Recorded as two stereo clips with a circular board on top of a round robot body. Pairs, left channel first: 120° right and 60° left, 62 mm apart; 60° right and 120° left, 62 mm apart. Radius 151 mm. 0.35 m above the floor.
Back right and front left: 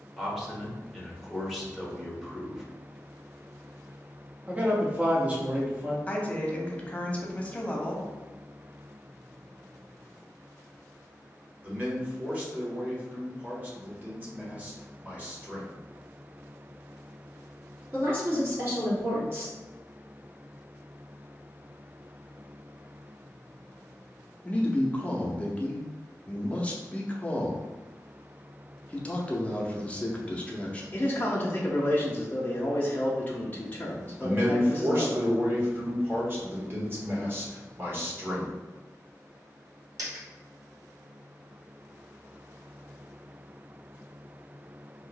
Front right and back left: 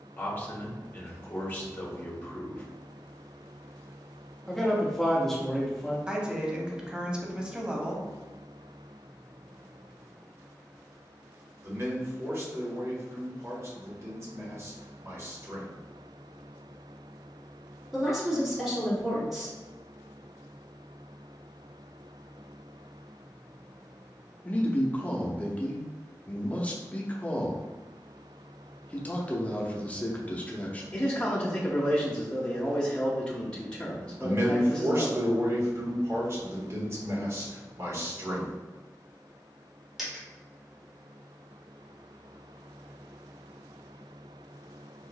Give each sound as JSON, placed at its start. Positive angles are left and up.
{"t": 0.2, "sound": "a man speaking", "azimuth_deg": -20, "distance_m": 1.1}
{"t": 4.5, "sound": "a man speaking", "azimuth_deg": 15, "distance_m": 0.9}
{"t": 6.1, "sound": "a woman speaking", "azimuth_deg": -175, "distance_m": 0.9}
{"t": 11.6, "sound": "a man speaking", "azimuth_deg": 115, "distance_m": 1.5}
{"t": 17.9, "sound": "a woman speaking", "azimuth_deg": 30, "distance_m": 1.8}
{"t": 24.4, "sound": "a man speaking", "azimuth_deg": -85, "distance_m": 0.9}
{"t": 30.9, "sound": "a man speaking", "azimuth_deg": -115, "distance_m": 0.9}
{"t": 34.2, "sound": "a man speaking", "azimuth_deg": 95, "distance_m": 1.6}
{"t": 40.0, "sound": "a dropped coin", "azimuth_deg": 35, "distance_m": 1.6}